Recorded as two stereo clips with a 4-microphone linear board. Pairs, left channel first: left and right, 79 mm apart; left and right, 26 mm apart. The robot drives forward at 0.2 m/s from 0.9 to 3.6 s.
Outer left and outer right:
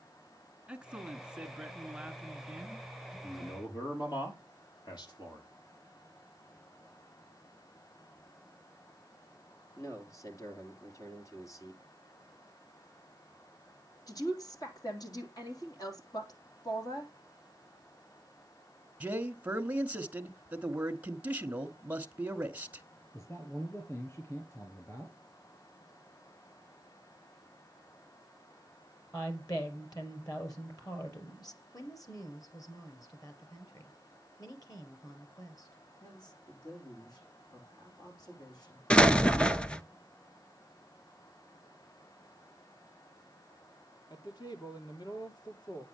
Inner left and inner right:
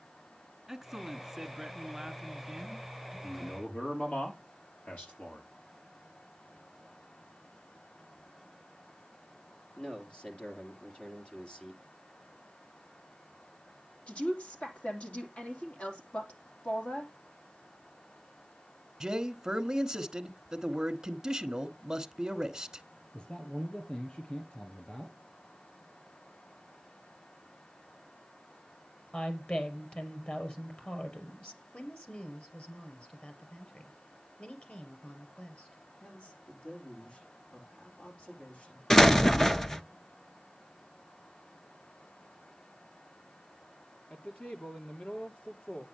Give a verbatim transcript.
"Excellent," said Breton, laughing again. "Do you know her, Mamma?" asked Florine. "No," said Durham, returning to his seat. "Did you expect them to do anything else but bother?" Jay firmly insisted that the word conditional must be erased. "Is that one of the things you can't tell me about?" "I beg ten thousand pardons." When this news was noised about the pantry, many came upon the quest. Hence the deluge of half-observation. At the table in the middle of the floor,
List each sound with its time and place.
0.7 s a man speaking: 10° right (ahead or behind), 1.3 m
3.2 s a man speaking: 65° left (ahead or behind), 5.5 m
9.8 s a man speaking: 45° left (ahead or behind), 2.5 m
14.1 s a woman speaking: 55° left (ahead or behind), 4 m
19.0 s a man speaking: 20° right (ahead or behind), 1.2 m
23.1 s a man speaking: 40° left (ahead or behind), 4.5 m
29.1 s a woman speaking: 55° left (ahead or behind), 4 m
31.7 s a woman speaking: 50° left (ahead or behind), 3 m
36.0 s a man speaking: 60° left (ahead or behind), 8.5 m
38.9 s an explosion: 15° left (ahead or behind), 0.6 m
44.1 s a man speaking: 60° left (ahead or behind), 3 m